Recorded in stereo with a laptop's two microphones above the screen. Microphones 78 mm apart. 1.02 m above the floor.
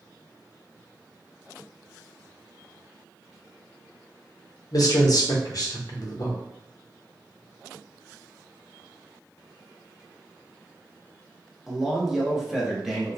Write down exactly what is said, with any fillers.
Mister Inspector stepped into the boat. A long yellow feather dangled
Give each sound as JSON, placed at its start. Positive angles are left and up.
{"t": 4.7, "sound": "a man speaking", "side_deg": 50, "distance_m": 0.8}
{"t": 11.7, "sound": "a man speaking", "side_deg": -5, "distance_m": 0.6}